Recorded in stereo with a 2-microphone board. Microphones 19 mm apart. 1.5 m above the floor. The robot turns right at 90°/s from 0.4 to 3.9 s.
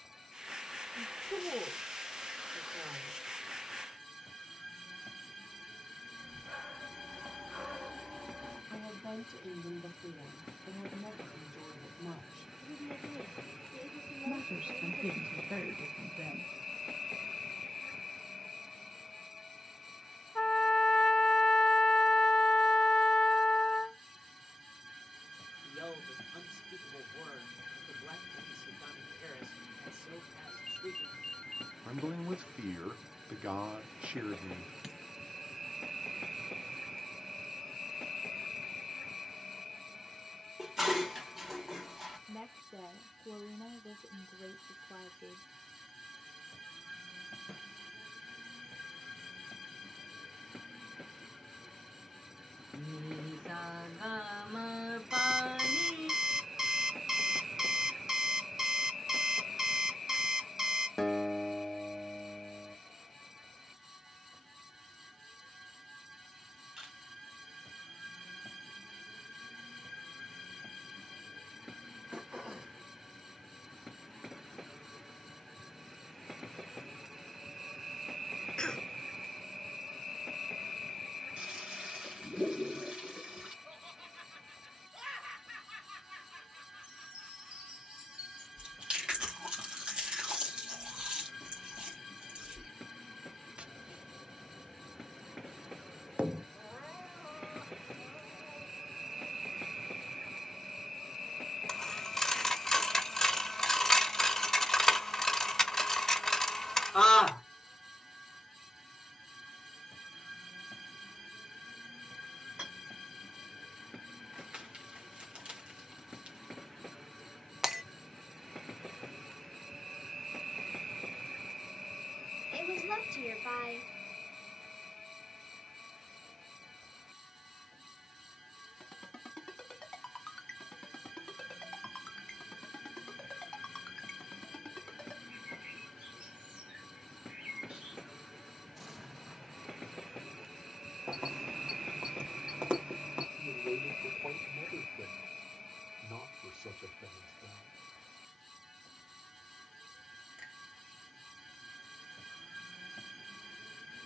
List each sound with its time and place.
0.9 s a woman speaking: 35° left (ahead or behind), 2.5 m; by 3.2 s 60° right (ahead or behind), 2.5 m
6.1 s breathing: 50° right (ahead or behind), 1.9 m
8.7 s a woman speaking: 40° right (ahead or behind), 1.6 m
12.6 s a woman speaking: 75° right (ahead or behind), 1.4 m
14.2 s a woman speaking: 70° right (ahead or behind), 1.2 m
20.4 s a trumpet: 55° left (ahead or behind), 0.9 m
25.6 s a man speaking: 35° right (ahead or behind), 2.5 m
30.5 s a ringtone: 40° left (ahead or behind), 0.9 m
31.9 s a man speaking: 75° right (ahead or behind), 1.0 m
34.8 s a dropped coin: 15° right (ahead or behind), 0.8 m
40.6 s dishes clattering: 20° right (ahead or behind), 1.3 m
42.3 s a woman speaking: 25° right (ahead or behind), 0.7 m
47.5 s a snare drum: 55° left (ahead or behind), 1.3 m
52.7 s singing: 50° right (ahead or behind), 2.5 m
55.1 s an alarm clock: 30° right (ahead or behind), 0.9 m
61.0 s a guitar: 5° left (ahead or behind), 0.7 m
66.8 s a camera shutter: 40° right (ahead or behind), 3 m
72.1 s throat clearing: 85° right, 2.5 m
78.6 s a cough: 45° left (ahead or behind), 0.6 m
81.4 s a toilet flushing: 65° right (ahead or behind), 2.5 m
83.7 s laughter: 45° right (ahead or behind), 2.5 m
86.8 s a chime: 75° right (ahead or behind), 1.8 m
88.6 s chewing: 55° right (ahead or behind), 2 m
93.6 s tapping: 75° right (ahead or behind), 0.7 m
96.5 s crying: 40° right (ahead or behind), 2.5 m
101.7 s a dropped coin: 20° left (ahead or behind), 1.3 m
106.9 s a scream: 30° left (ahead or behind), 1.3 m
112.6 s a rattle: 75° right (ahead or behind), 1.8 m
114.3 s crumpling: 70° right (ahead or behind), 1.9 m
117.6 s breaking glass: 20° right (ahead or behind), 0.6 m
122.5 s a woman speaking: 40° right (ahead or behind), 2.0 m
128.8 s a ringtone: 50° left (ahead or behind), 1.4 m
135.3 s a bird: 60° right (ahead or behind), 1.5 m
138.7 s an explosion: 10° right (ahead or behind), 1.1 m
141.1 s keys jangling: 55° right (ahead or behind), 1.6 m
143.4 s a man speaking: 40° right (ahead or behind), 2.5 m
150.4 s a finger snap: 50° right (ahead or behind), 2 m